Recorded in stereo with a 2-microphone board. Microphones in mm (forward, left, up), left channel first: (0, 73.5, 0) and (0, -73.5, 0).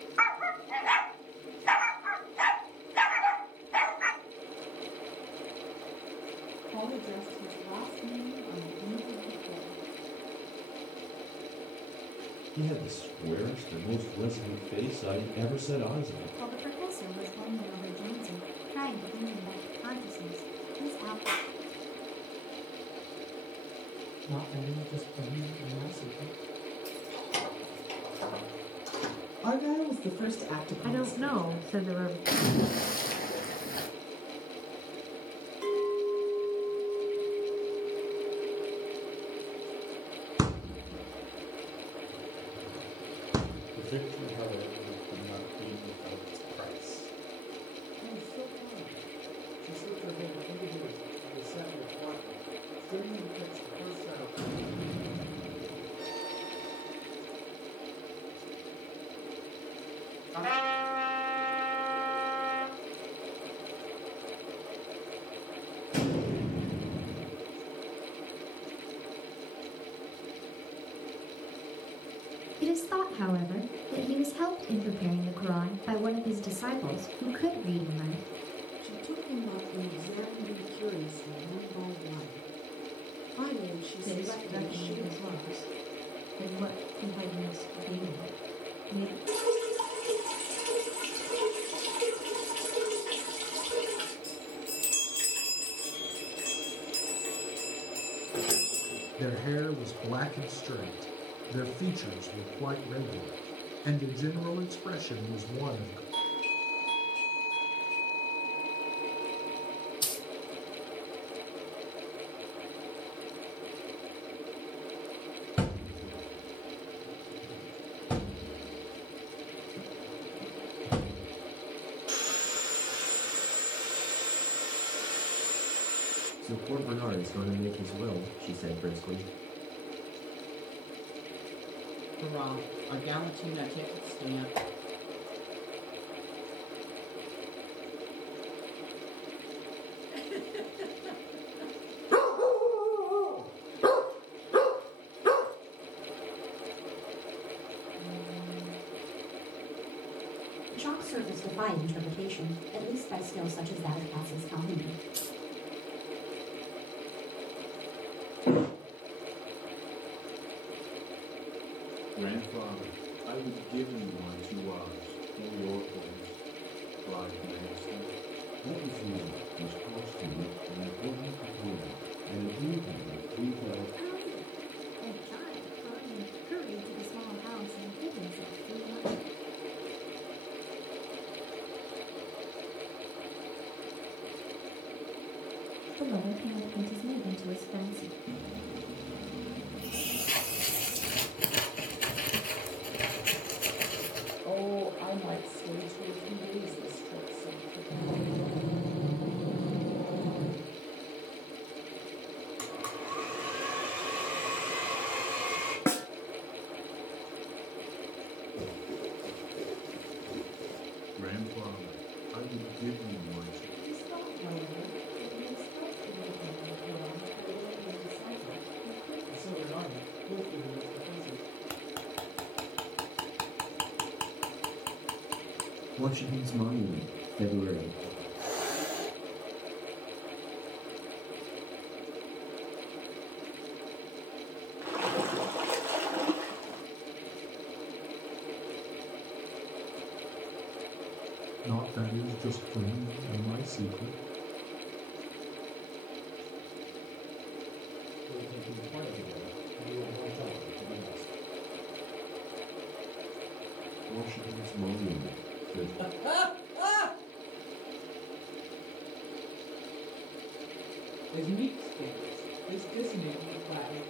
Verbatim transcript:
Paul addressed his last name on the eve of the play. He had the squarest and most resolute face I ever set eyes on. While the professor was bending over Jonesy, trying to bring him back to consciousness, his outfit. Not letting it just bring him in my secret. Argyle was the first to act upon I don't know, said the Reverend. The victory, however, would not be without its price. Oh, so far. She slipped her hand under his and was sat in her pocket, studying the catch the first sound. It is thought, however, that he was helped in preparing the Quran by one of his disciples who could read and write. She took him up and examined him curiously one by one. Finally, she selected a sheet of drugs. And what he had missed reading it. Their hair was black and straight, their features were quite regular, and their general expression was one of So poor Bernard is going to make his will, she said briskly. Hurrah, our Galatuna ticket stamp. The chalk surface defied interpretation, at least by skill such as that of Cassius Calhoun. Grandfather, I was given my two eyes for your place, Bride Master. What was yours was cost to you an important component, and gave him the three thousand. And John hurried, hurried to the small house and hid himself through the night. The mother came to put his meat into his fancy. I might stay two or three days this trip, so Grandfather, I would give you one. His thought, however, that he was helped to look at the Quran by the way of the disciples. And so did I, both of them as professors. Washington's Monument, February. Not that is just plain and my secret. We're taking part of it, and we will hold on to the rest. Washington's Monument. Ah, ah! His meat sticks, his dissonant flag.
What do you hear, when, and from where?
0.2 s a dog barking: 10° left (ahead or behind), 0.7 m
6.7 s a woman speaking: 35° left (ahead or behind), 4 m
12.6 s a man speaking: 55° left (ahead or behind), 2 m
16.4 s a woman speaking: 15° left (ahead or behind), 1.1 m
21.2 s a clap: 5° left (ahead or behind), 4.5 m
24.3 s a man speaking: 20° left (ahead or behind), 3.5 m
26.9 s keys jangling: 45° left (ahead or behind), 2.5 m
29.4 s a woman speaking: 30° left (ahead or behind), 2.5 m
30.8 s a woman speaking: 10° right (ahead or behind), 1.2 m
32.2 s a splash: 80° left, 0.8 m
35.6 s a clink: 5° right (ahead or behind), 1.1 m
40.4 s a thud: 25° right (ahead or behind), 0.6 m
43.8 s a man speaking: 50° left (ahead or behind), 2.0 m
48.0 s a man speaking: 45° left (ahead or behind), 3.5 m
54.4 s an explosion: 35° left (ahead or behind), 1.9 m
56.0 s a violin: 35° left (ahead or behind), 3 m
60.3 s a trumpet: 5° left (ahead or behind), 5 m
65.9 s an explosion: 60° left (ahead or behind), 2.5 m
72.6 s a woman speaking: centre (ahead or behind), 1.2 m
78.8 s a woman speaking: 35° left (ahead or behind), 1.3 m
84.0 s a woman speaking: 25° right (ahead or behind), 1.3 m
89.3 s dripping: 55° right (ahead or behind), 1.4 m
94.2 s a chime: 35° left (ahead or behind), 2.5 m
99.2 s a man speaking: 25° left (ahead or behind), 1.2 m
106.1 s a doorbell: 40° left (ahead or behind), 2.5 m
110.0 s a dropped coin: 30° left (ahead or behind), 0.8 m
115.6 s a thud: 10° left (ahead or behind), 5 m
122.1 s sawing: 30° right (ahead or behind), 1.2 m
126.4 s a man speaking: 10° right (ahead or behind), 1.1 m
132.2 s a woman speaking: 35° left (ahead or behind), 1.6 m
134.6 s tapping: 35° left (ahead or behind), 5.5 m
140.1 s a giggle: 5° left (ahead or behind), 1.5 m
142.1 s a dog barking: 30° left (ahead or behind), 0.8 m
148.0 s a phone buzzing: 55° left (ahead or behind), 4 m
150.7 s a woman speaking: 10° left (ahead or behind), 3.5 m
155.2 s a dropped coin: 35° right (ahead or behind), 0.7 m
158.5 s a thud: 75° left (ahead or behind), 2.5 m
162.2 s a man speaking: 35° left (ahead or behind), 3 m
168.6 s a man speaking: 65° left (ahead or behind), 4.5 m
174.0 s a woman speaking: 10° left (ahead or behind), 1.4 m
179.1 s a snare drum: 30° left (ahead or behind), 5 m
186.0 s a woman speaking: 25° right (ahead or behind), 1.2 m
188.3 s a running tap: 40° right (ahead or behind), 0.9 m
190.3 s scissors: 75° left (ahead or behind), 0.7 m
194.4 s a woman speaking: 35° left (ahead or behind), 4 m
197.9 s breathing: 75° left (ahead or behind), 3 m
202.6 s a blender: 10° right (ahead or behind), 2 m
205.9 s a snare drum: 15° left (ahead or behind), 0.8 m
208.6 s running footsteps: 75° left (ahead or behind), 3.5 m; by 210.8 s 80° left, 1.9 m
211.2 s a man speaking: 25° right (ahead or behind), 1.3 m
213.8 s a woman speaking: 55° left (ahead or behind), 2.5 m
219.3 s a man speaking: 20° left (ahead or behind), 3 m
221.7 s cutlery clinking: 15° left (ahead or behind), 0.8 m
226.0 s a man speaking: 25° right (ahead or behind), 1.2 m
228.0 s a hiss: 10° right (ahead or behind), 2.5 m
234.8 s a splash: 15° right (ahead or behind), 0.9 m
241.6 s a man speaking: 20° right (ahead or behind), 1.1 m
248.3 s a man speaking: 40° left (ahead or behind), 2.5 m
254.1 s a man speaking: 5° right (ahead or behind), 3 m
256.0 s a scream: 70° left (ahead or behind), 4 m
261.3 s a woman speaking: 60° left (ahead or behind), 3 m